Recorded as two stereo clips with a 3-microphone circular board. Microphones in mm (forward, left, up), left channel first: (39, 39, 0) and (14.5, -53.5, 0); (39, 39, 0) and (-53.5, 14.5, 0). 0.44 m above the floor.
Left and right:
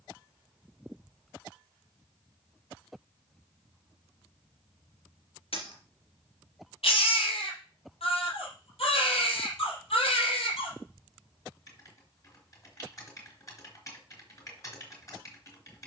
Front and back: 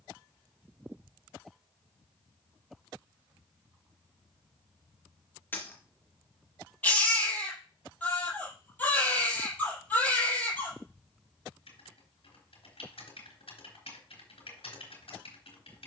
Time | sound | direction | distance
5.5 | a dropped coin | 85° left | 2.5 m
6.8 | a baby crying | 85° left | 4.5 m
11.7 | writing | 20° left | 4 m